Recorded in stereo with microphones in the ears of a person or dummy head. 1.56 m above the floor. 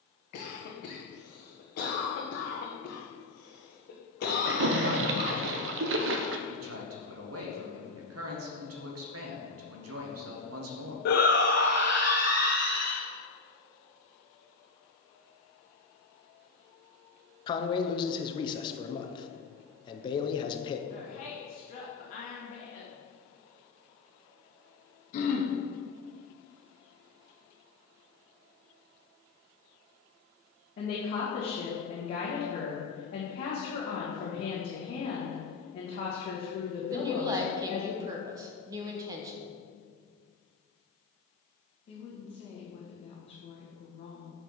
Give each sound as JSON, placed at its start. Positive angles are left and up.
{"t": 0.3, "sound": "a cough", "side_deg": 45, "distance_m": 1.2}
{"t": 4.5, "sound": "a splash", "side_deg": -70, "distance_m": 0.6}
{"t": 6.5, "sound": "a man speaking", "side_deg": -75, "distance_m": 1.3}
{"t": 11.1, "sound": "a shout", "side_deg": 50, "distance_m": 0.7}
{"t": 17.5, "sound": "a man speaking", "side_deg": 35, "distance_m": 0.8}
{"t": 20.9, "sound": "a woman speaking", "side_deg": 35, "distance_m": 1.9}
{"t": 25.1, "sound": "throat clearing", "side_deg": 55, "distance_m": 1.3}
{"t": 30.8, "sound": "a woman speaking", "side_deg": 35, "distance_m": 1.7}
{"t": 36.8, "sound": "a woman speaking", "side_deg": -15, "distance_m": 0.6}
{"t": 41.9, "sound": "a woman speaking", "side_deg": 25, "distance_m": 1.7}